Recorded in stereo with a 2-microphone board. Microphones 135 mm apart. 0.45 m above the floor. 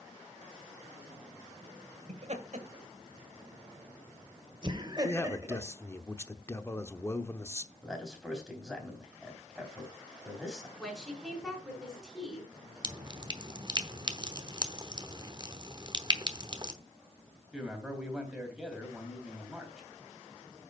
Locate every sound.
2.1 s laughter: 55° right (ahead or behind), 1.8 m; by 5.6 s 20° right (ahead or behind), 1.7 m
5.0 s a man speaking: 20° left (ahead or behind), 0.7 m
7.8 s a man speaking: 5° left (ahead or behind), 3.5 m
10.8 s a woman speaking: centre (ahead or behind), 4.5 m
12.8 s dripping: 35° right (ahead or behind), 0.9 m
17.5 s a man speaking: 5° right (ahead or behind), 3 m